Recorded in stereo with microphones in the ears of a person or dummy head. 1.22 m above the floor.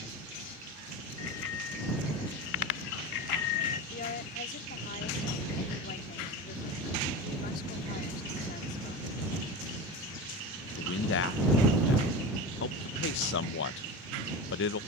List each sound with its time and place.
1.2 s a bicycle bell: 90° left; by 3.8 s 45° left (ahead or behind)
3.9 s a woman speaking: 50° left (ahead or behind)
10.8 s a man speaking: 65° left (ahead or behind)